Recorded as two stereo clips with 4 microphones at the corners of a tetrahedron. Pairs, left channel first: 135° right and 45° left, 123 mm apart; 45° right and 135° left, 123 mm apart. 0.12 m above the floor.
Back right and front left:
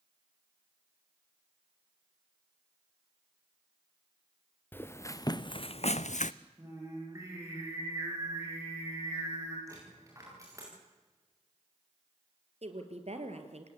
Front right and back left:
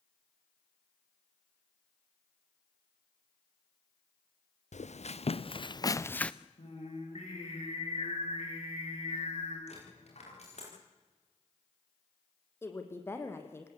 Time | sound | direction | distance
4.7 | footsteps | 60° right | 1.1 m
6.6 | singing | 20° right | 9.5 m
9.7 | a dropped coin | 20° right | 9 m
12.6 | a woman speaking | 25° left | 3 m